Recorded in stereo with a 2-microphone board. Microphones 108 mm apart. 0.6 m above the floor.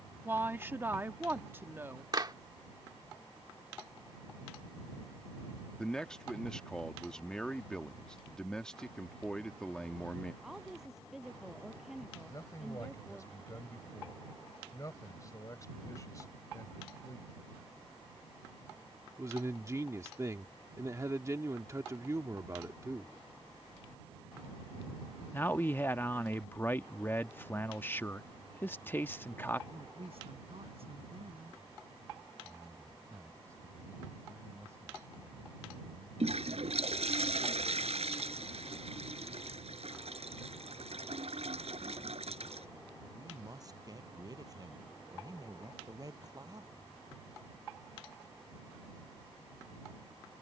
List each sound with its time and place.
0.2 s a woman speaking: 20° right (ahead or behind)
2.1 s a clap: 40° right (ahead or behind)
5.8 s a man speaking: 5° left (ahead or behind)
10.4 s a woman speaking: centre (ahead or behind)
12.3 s a man speaking: 30° left (ahead or behind)
19.2 s a man speaking: 30° right (ahead or behind)
25.3 s a man speaking: 20° left (ahead or behind)
29.7 s a woman speaking: 65° right (ahead or behind)
32.4 s a man speaking: 25° right (ahead or behind)
36.2 s a toilet flushing: 70° right (ahead or behind)
43.1 s a man speaking: 35° right (ahead or behind)